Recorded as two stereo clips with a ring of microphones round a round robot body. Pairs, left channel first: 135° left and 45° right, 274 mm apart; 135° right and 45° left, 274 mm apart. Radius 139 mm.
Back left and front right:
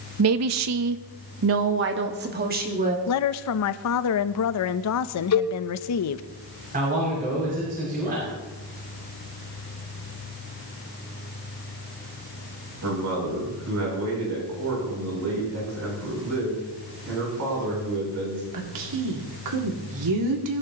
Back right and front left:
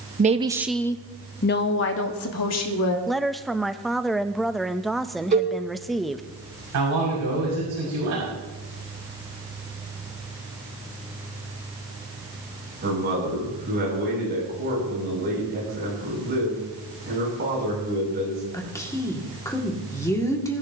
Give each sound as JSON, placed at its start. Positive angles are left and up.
{"t": 0.2, "sound": "a woman speaking", "azimuth_deg": -15, "distance_m": 0.9}
{"t": 3.1, "sound": "a woman speaking", "azimuth_deg": 135, "distance_m": 0.6}
{"t": 5.3, "sound": "a cowbell", "azimuth_deg": 110, "distance_m": 3.0}
{"t": 6.7, "sound": "a man speaking", "azimuth_deg": 15, "distance_m": 6.0}
{"t": 12.8, "sound": "a man speaking", "azimuth_deg": -10, "distance_m": 8.0}
{"t": 18.5, "sound": "a woman speaking", "azimuth_deg": -55, "distance_m": 2.0}